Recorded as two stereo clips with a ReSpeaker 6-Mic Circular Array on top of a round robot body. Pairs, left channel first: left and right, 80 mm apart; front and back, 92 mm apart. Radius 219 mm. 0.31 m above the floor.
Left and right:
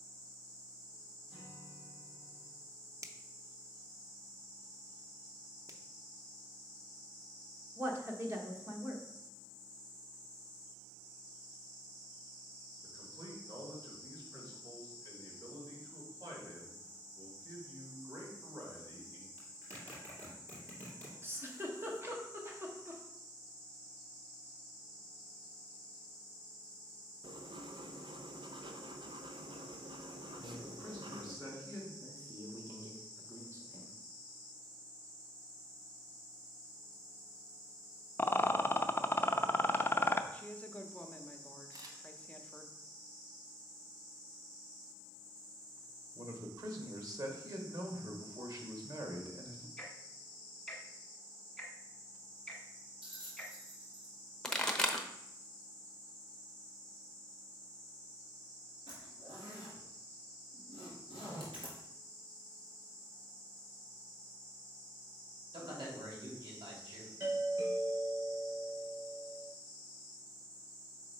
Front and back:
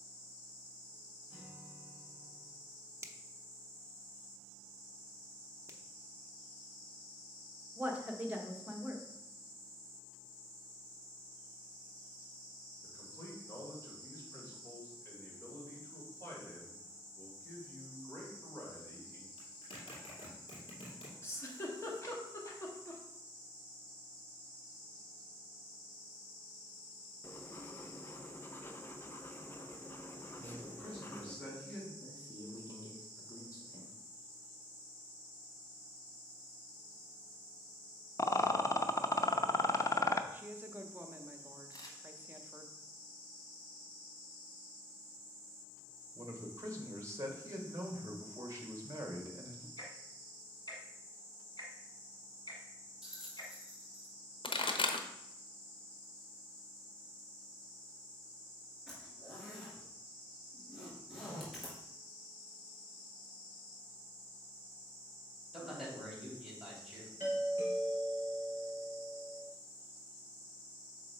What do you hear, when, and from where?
1.3 s a guitar: 100° right, 3.5 m
3.0 s a finger snap: 130° right, 0.9 m
7.8 s a woman speaking: 120° right, 1.5 m
12.8 s a man speaking: 60° right, 2.5 m
19.4 s a zipper: 35° right, 2.5 m
21.2 s a giggle: 45° right, 1.7 m
27.2 s writing: 70° right, 0.5 m
30.4 s a man speaking: 80° right, 3.5 m
32.0 s a man speaking: 45° right, 1.4 m
38.2 s a rattle: 35° left, 0.7 m
40.3 s a woman speaking: 140° left, 1.0 m
41.7 s a camera shutter: 50° right, 1.1 m
46.1 s a man speaking: 125° right, 1.7 m
49.8 s ticking: 5° left, 1.9 m
53.0 s a bell: 95° right, 2 m
54.4 s a pop: 5° left, 1.0 m
58.9 s a zipper: 90° right, 2.5 m
65.5 s a man speaking: 95° right, 3 m
67.2 s a doorbell: 125° right, 3.5 m